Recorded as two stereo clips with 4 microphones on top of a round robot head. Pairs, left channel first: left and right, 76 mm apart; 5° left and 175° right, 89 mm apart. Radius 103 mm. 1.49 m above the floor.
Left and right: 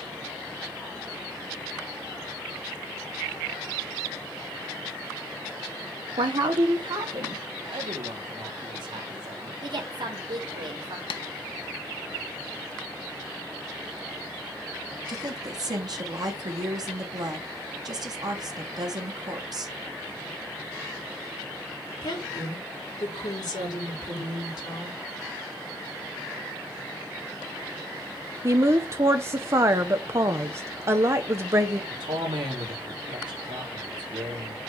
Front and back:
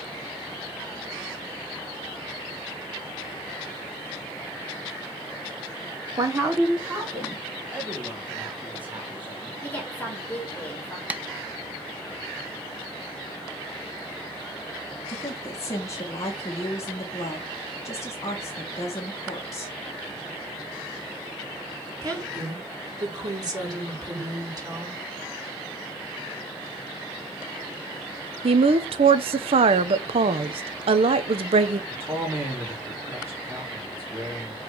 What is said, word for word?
Why, how did it happen? Everyone can have things happen. We get some big win from it. To think that sin should lie for years in the blood, just as arsenic does in the corpse. Thank you, the Queensland Napoleon town. He moved towards the fire but paused. A light was breaking. A tall man with a perplexed countenance, wearing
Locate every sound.
6.2 s a woman speaking: 120° right, 0.8 m; by 7.5 s 105° right, 2.5 m
7.7 s a man speaking: 100° right, 2.0 m
9.6 s a woman speaking: 70° right, 2.5 m
11.1 s tapping: 110° left, 0.6 m
15.1 s a woman speaking: 60° right, 1.2 m
22.0 s a woman speaking: 135° left, 5 m
28.4 s a woman speaking: 150° right, 0.6 m
31.9 s a man speaking: 110° right, 2.5 m